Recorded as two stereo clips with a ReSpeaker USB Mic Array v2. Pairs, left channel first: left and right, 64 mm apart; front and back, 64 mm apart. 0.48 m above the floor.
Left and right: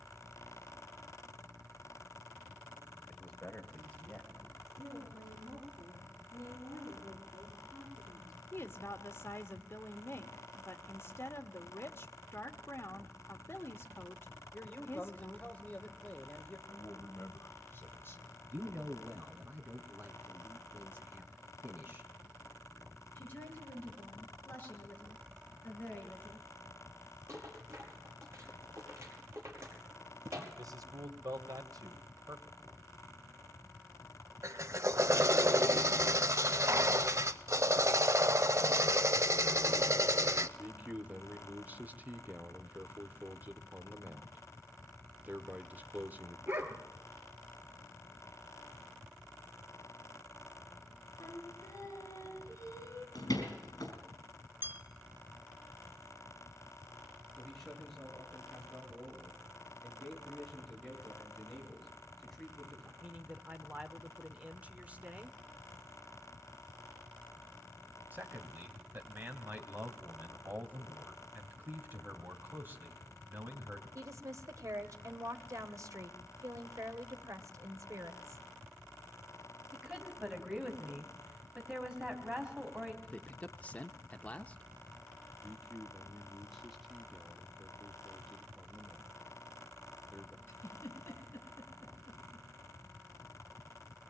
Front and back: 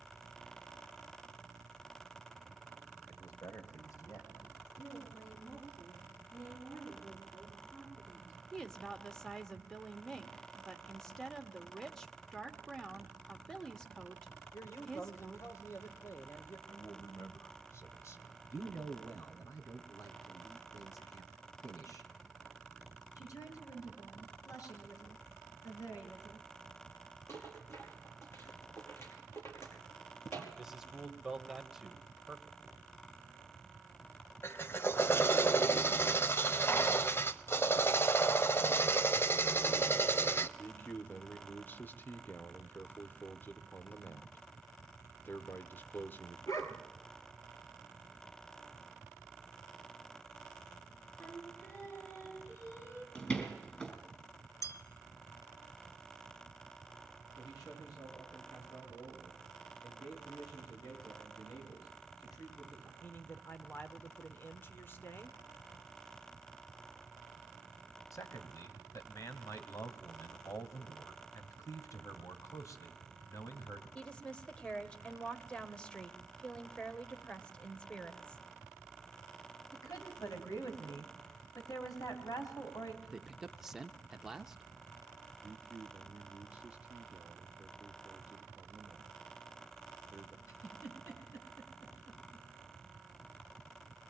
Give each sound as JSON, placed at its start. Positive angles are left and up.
{"t": 3.1, "sound": "a man speaking", "azimuth_deg": 10, "distance_m": 2.5}
{"t": 4.7, "sound": "a woman speaking", "azimuth_deg": 45, "distance_m": 9.5}
{"t": 8.5, "sound": "a woman speaking", "azimuth_deg": 75, "distance_m": 1.6}
{"t": 14.5, "sound": "a man speaking", "azimuth_deg": 25, "distance_m": 2.0}
{"t": 16.7, "sound": "a man speaking", "azimuth_deg": 35, "distance_m": 2.5}
{"t": 18.5, "sound": "a man speaking", "azimuth_deg": -35, "distance_m": 3.5}
{"t": 23.1, "sound": "a woman speaking", "azimuth_deg": 25, "distance_m": 6.0}
{"t": 27.3, "sound": "a rattle", "azimuth_deg": -45, "distance_m": 5.0}
{"t": 30.6, "sound": "a man speaking", "azimuth_deg": -100, "distance_m": 1.6}
{"t": 34.4, "sound": "a drill", "azimuth_deg": -50, "distance_m": 0.8}
{"t": 40.6, "sound": "a man speaking", "azimuth_deg": -40, "distance_m": 1.2}
{"t": 46.5, "sound": "a dog barking", "azimuth_deg": -30, "distance_m": 3.5}
{"t": 51.2, "sound": "singing", "azimuth_deg": 50, "distance_m": 3.5}
{"t": 53.1, "sound": "a door slam", "azimuth_deg": 70, "distance_m": 4.5}
{"t": 54.6, "sound": "a bell", "azimuth_deg": -35, "distance_m": 1.0}
{"t": 57.4, "sound": "a man speaking", "azimuth_deg": 5, "distance_m": 10.0}
{"t": 63.0, "sound": "a man speaking", "azimuth_deg": -35, "distance_m": 1.6}
{"t": 68.1, "sound": "a man speaking", "azimuth_deg": -35, "distance_m": 3.0}
{"t": 74.0, "sound": "a woman speaking", "azimuth_deg": -70, "distance_m": 1.9}
{"t": 79.7, "sound": "a woman speaking", "azimuth_deg": -15, "distance_m": 4.0}
{"t": 83.0, "sound": "a man speaking", "azimuth_deg": 105, "distance_m": 0.9}
{"t": 85.4, "sound": "a man speaking", "azimuth_deg": -170, "distance_m": 1.2}
{"t": 90.5, "sound": "a giggle", "azimuth_deg": 40, "distance_m": 5.5}